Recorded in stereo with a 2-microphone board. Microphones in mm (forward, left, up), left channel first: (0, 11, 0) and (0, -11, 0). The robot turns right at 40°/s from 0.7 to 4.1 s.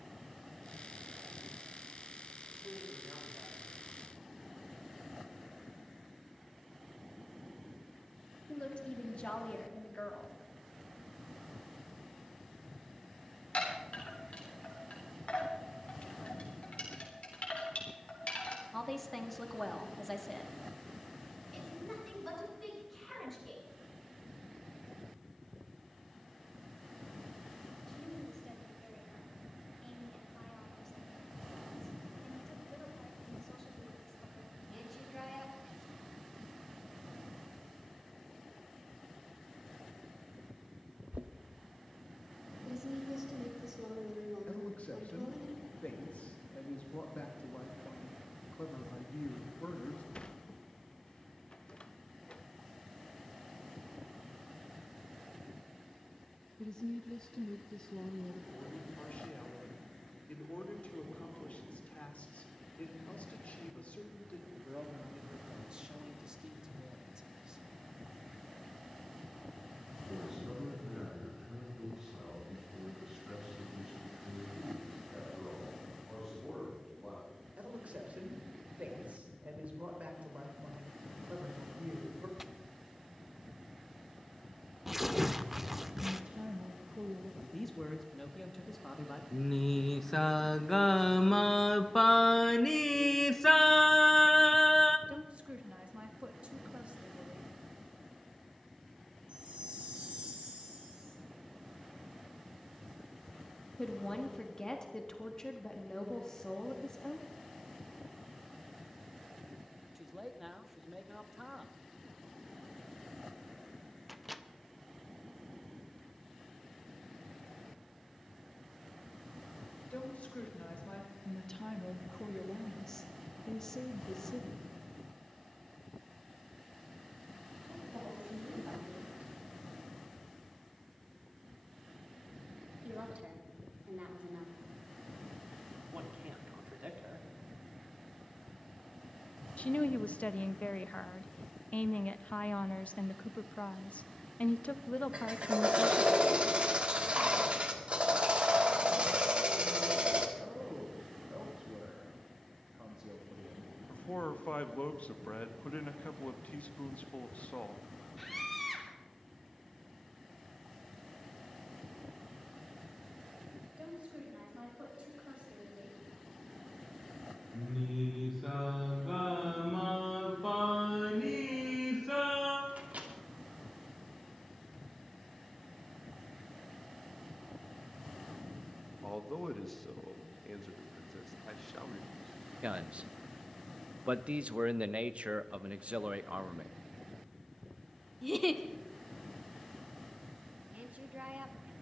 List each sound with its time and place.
2.5 s a man speaking: 170° right, 5.5 m; by 4.1 s 105° right, 5.5 m
8.5 s a woman speaking: 50° left (ahead or behind), 2.5 m
13.5 s a chime: 60° left (ahead or behind), 3.5 m
18.7 s a woman speaking: 10° left (ahead or behind), 1.9 m
21.5 s a woman speaking: 5° left (ahead or behind), 9 m
27.9 s a woman speaking: 15° left (ahead or behind), 4.5 m
34.7 s a woman speaking: 5° left (ahead or behind), 5 m
41.1 s knocking: 80° right, 0.7 m
42.6 s a woman speaking: 20° right (ahead or behind), 3 m
44.5 s a man speaking: 75° left (ahead or behind), 1.5 m
50.1 s a sliding door: 45° left (ahead or behind), 0.6 m
56.6 s a woman speaking: 30° left (ahead or behind), 0.7 m
58.5 s a man speaking: 70° left (ahead or behind), 2.5 m
64.5 s a man speaking: 35° right (ahead or behind), 2 m
70.0 s a man speaking: 20° right (ahead or behind), 9.5 m
74.5 s a man speaking: centre (ahead or behind), 7.5 m
77.6 s a man speaking: 70° right (ahead or behind), 3 m
82.4 s tearing paper: 10° right (ahead or behind), 0.7 m
86.0 s a woman speaking: 50° right (ahead or behind), 1.4 m
87.4 s a man speaking: 5° left (ahead or behind), 1.1 m
89.3 s singing: 15° left (ahead or behind), 0.8 m
95.1 s a woman speaking: 55° right (ahead or behind), 1.9 m
99.3 s a chime: 45° right (ahead or behind), 10 m
103.8 s a woman speaking: 25° left (ahead or behind), 1.5 m
110.0 s a man speaking: 5° right (ahead or behind), 1.2 m
114.1 s a microwave: 5° right (ahead or behind), 0.6 m
119.9 s a woman speaking: 75° left (ahead or behind), 3.5 m
121.2 s a woman speaking: 20° left (ahead or behind), 1.5 m
127.7 s a woman speaking: 75° right (ahead or behind), 7 m
132.8 s a woman speaking: 70° right (ahead or behind), 3 m
135.9 s a man speaking: 80° right, 2 m
139.6 s a woman speaking: 65° left (ahead or behind), 0.6 m
145.1 s a drill: 55° right (ahead or behind), 1.5 m
150.4 s a man speaking: 30° right (ahead or behind), 1.9 m
153.9 s a man speaking: 70° left (ahead or behind), 1.1 m
158.2 s a scream: centre (ahead or behind), 3.5 m
163.8 s a woman speaking: 60° right (ahead or behind), 6.5 m
167.5 s singing: 5° right (ahead or behind), 4.5 m
172.7 s a microwave: 75° right (ahead or behind), 2 m
179.0 s a man speaking: 5° left (ahead or behind), 1.3 m
182.6 s a man speaking: 55° right (ahead or behind), 0.6 m
188.2 s a giggle: 5° right (ahead or behind), 1.0 m
190.7 s a woman speaking: 75° right (ahead or behind), 1.6 m